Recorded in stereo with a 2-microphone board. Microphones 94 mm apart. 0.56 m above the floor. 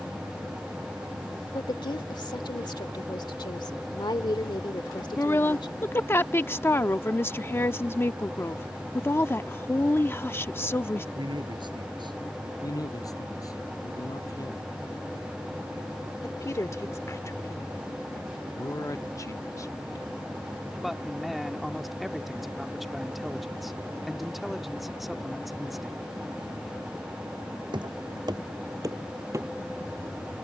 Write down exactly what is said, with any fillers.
But the gift of such an instructor goes to Joseph. My reader may be requested Marilla, to imagine. Look at that big star over Mister Harrison's maple grove, with all that holy hush of silvery... We know these things. We know these things. They're not true. But Peter takes after him. You're a genius. But in man, almost everything's accomplished by intelligence, and intelligence supplements instinct.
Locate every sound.
1.5 s a woman speaking: 55° left (ahead or behind)
5.2 s a woman speaking: 25° left (ahead or behind)
11.2 s a man speaking: 60° right (ahead or behind)
12.6 s a man speaking: 40° left (ahead or behind)
16.2 s a woman speaking: 35° left (ahead or behind)
18.6 s a man speaking: 35° left (ahead or behind)
20.8 s a man speaking: centre (ahead or behind)
27.7 s footsteps: 60° right (ahead or behind); by 29.5 s 35° right (ahead or behind)